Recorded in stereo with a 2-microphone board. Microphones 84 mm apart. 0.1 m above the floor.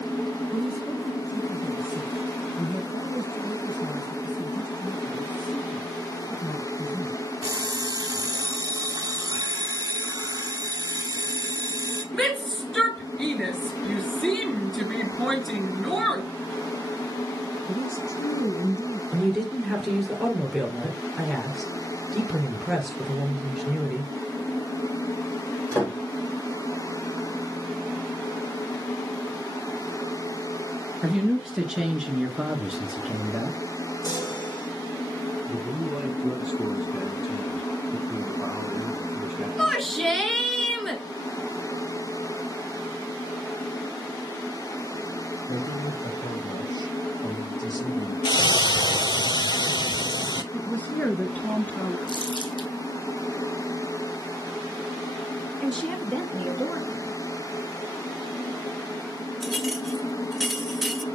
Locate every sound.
0.5 s a man speaking: 60° left (ahead or behind), 4 m
7.4 s an alarm clock: 50° right (ahead or behind), 1.4 m
12.1 s a shout: 5° left (ahead or behind), 1.6 m
17.7 s a woman speaking: 35° left (ahead or behind), 2 m
19.1 s a woman speaking: centre (ahead or behind), 2 m
25.7 s a door slam: 25° left (ahead or behind), 3 m
31.0 s a man speaking: 10° right (ahead or behind), 1.2 m
34.0 s a chime: 45° left (ahead or behind), 4.5 m
35.5 s a man speaking: 5° right (ahead or behind), 3 m
39.6 s a shout: 5° left (ahead or behind), 1.1 m
45.5 s a man speaking: 55° left (ahead or behind), 2.5 m
48.2 s a splash: 60° left (ahead or behind), 0.6 m
50.5 s a woman speaking: 20° left (ahead or behind), 1.1 m
52.1 s crumpling: 65° left (ahead or behind), 1.8 m
55.6 s a woman speaking: 10° left (ahead or behind), 1.5 m
59.4 s a clink: 5° right (ahead or behind), 1.0 m